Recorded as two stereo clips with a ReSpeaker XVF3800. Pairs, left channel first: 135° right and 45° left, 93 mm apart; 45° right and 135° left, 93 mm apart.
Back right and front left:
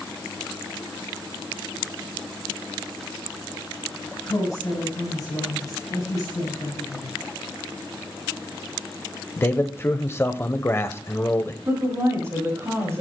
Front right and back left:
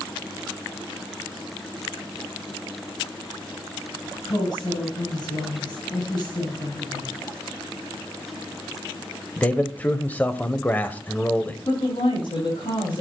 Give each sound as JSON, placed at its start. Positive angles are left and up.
{"t": 4.2, "sound": "a woman speaking", "azimuth_deg": -85, "distance_m": 7.0}
{"t": 9.4, "sound": "a man speaking", "azimuth_deg": -100, "distance_m": 1.0}
{"t": 11.7, "sound": "a woman speaking", "azimuth_deg": -10, "distance_m": 8.5}